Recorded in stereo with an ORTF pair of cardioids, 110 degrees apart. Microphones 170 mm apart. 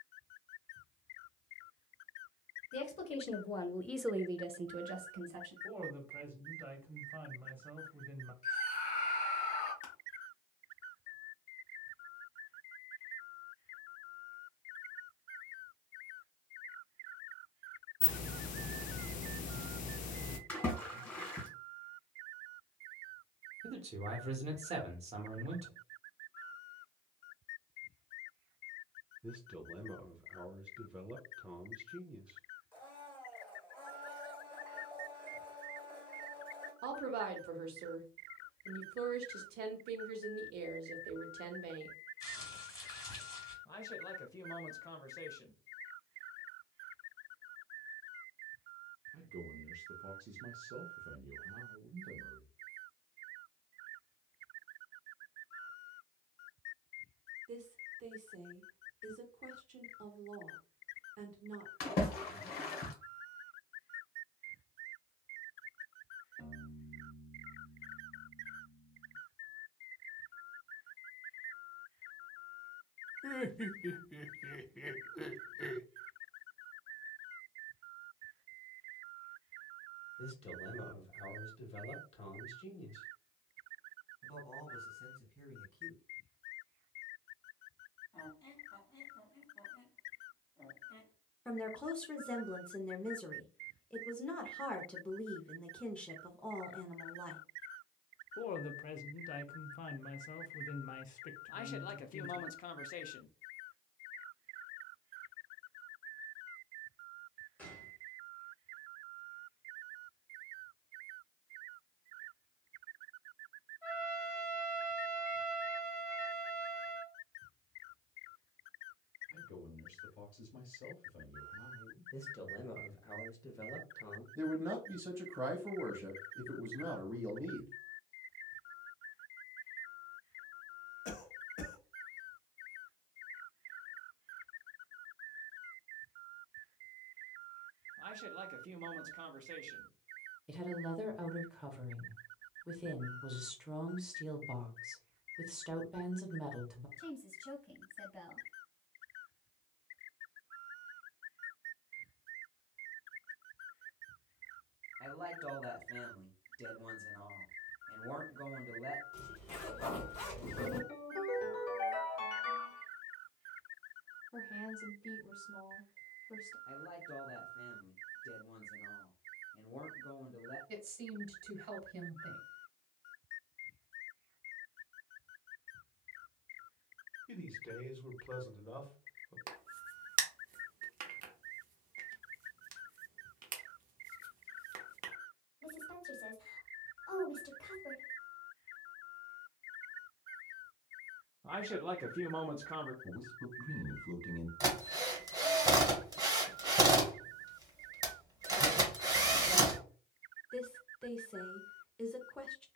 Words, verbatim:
The explication of one will easily lead us into a just conception. For the present, I confine myself within my... Hitherto I have risen at seven, summer and winter. This dilemma of ours developed Tom's genius. I'll provide for her, sir. And he flourished his ten fingers in the air as if they were ten bang. I should like a few moments' conversation. I'd go and nurse the foxes myself if I knew how, wouldn't I, Murray? This, they say, is a question of law, and not... This dilemma of ours developed Tom's genius. Above all was the sense of hearing acute. From their close resemblance in their misery, it was not hard to believe in the kinship of all animal life. For the present, I confine myself within my strict... I should like a few moments' conversation. I'd go and nurse the foxes myself if I knew how. This dilemma of ours developed, Tom. There would not be such a cry for worship if it was not a real need. I should like a few moments' conversation. It had a leather outer covering. Within was a strong steel box with stout bands of metal to... James is choking, said Belle. I liked all that family, dead ones and all, and weren't going to let... Her hands and feet were small. First, I liked all that family, dead ones and all, and weren't going to let... It seemed to help him think. These days were pleasant enough. Missus Spencer says, "Oh, Mister Cuthbert." I should like a few moments' conversation. A wisp of green floating in. This, they say, is a question.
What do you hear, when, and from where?
2.7 s a woman speaking: 45° left, 1.1 m; by 5.5 s 75° right, 0.9 m
5.6 s a woman speaking: 10° right, 1.1 m
8.4 s a scream: 45° left, 1.3 m
9.8 s crushing: 45° left, 1.1 m
18.0 s a hiss: 50° left, 0.6 m
20.5 s a splash: 10° left, 2 m
23.6 s a man speaking: 40° right, 1.0 m
29.2 s a man speaking: 5° right, 0.5 m
32.7 s a blender: 15° left, 1.7 m
36.8 s a woman speaking: 70° right, 1.0 m
42.2 s crumpling: 20° left, 1.7 m
43.6 s a man speaking: 20° left, 0.8 m
49.1 s a man speaking: 50° right, 0.6 m
57.5 s a woman speaking: 50° right, 1.0 m
61.8 s a splash: 70° left, 0.9 m
66.4 s a piano: 15° right, 1.0 m
73.2 s laughter: 5° left, 0.5 m
80.2 s a man speaking: 40° left, 1.5 m
84.2 s a man speaking: 15° left, 2 m
88.1 s a squeak: 25° left, 1.5 m
91.5 s a woman speaking: 5° left, 0.8 m
98.4 s a woman speaking: 50° left, 0.6 m
101.5 s a man speaking: 55° left, 0.6 m
107.6 s a gunshot: 10° left, 1.5 m
113.8 s a trumpet: 5° left, 1.8 m
119.3 s a man speaking: 55° left, 1.5 m
122.1 s a man speaking: 20° left, 1.1 m
124.3 s a man speaking: 15° right, 1.4 m
131.1 s a cough: 50° left, 1.2 m
138.0 s a man speaking: 50° right, 0.8 m
140.5 s a woman speaking: 5° right, 1.0 m
147.0 s a woman speaking: 10° left, 1.9 m
155.0 s a man speaking: 15° right, 1.0 m
159.1 s a zipper: 45° left, 1.4 m
160.9 s a ringtone: 65° left, 1.5 m
164.3 s a woman speaking: 15° left, 1.0 m
166.7 s a man speaking: 40° left, 0.7 m
170.7 s a woman speaking: 70° right, 1.3 m
177.3 s a man speaking: 10° left, 1.4 m
179.5 s a crack: 55° right, 0.6 m
185.6 s a woman speaking: 20° left, 1.8 m
191.4 s a man speaking: 10° right, 0.5 m
193.0 s a man speaking: 10° left, 1.9 m
194.6 s a drill: 20° right, 1.2 m
200.5 s a woman speaking: 5° left, 0.7 m